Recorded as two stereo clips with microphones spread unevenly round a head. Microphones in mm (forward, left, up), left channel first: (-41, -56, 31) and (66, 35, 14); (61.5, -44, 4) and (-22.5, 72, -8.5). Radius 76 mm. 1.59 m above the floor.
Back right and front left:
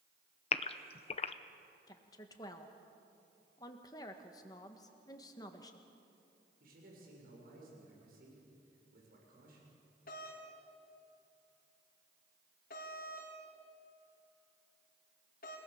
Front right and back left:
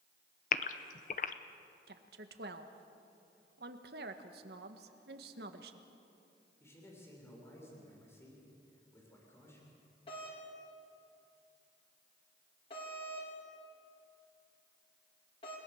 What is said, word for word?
Chapter twelve. On Clerical Snobs and Snobbishness. You should have seen how wisely I proceeded, with what caution.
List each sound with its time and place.
0.5 s a gasp: 95° right, 0.8 m
1.9 s a woman speaking: 155° left, 1.4 m
6.6 s a man speaking: 20° left, 7 m
10.1 s a doorbell: 115° right, 3.5 m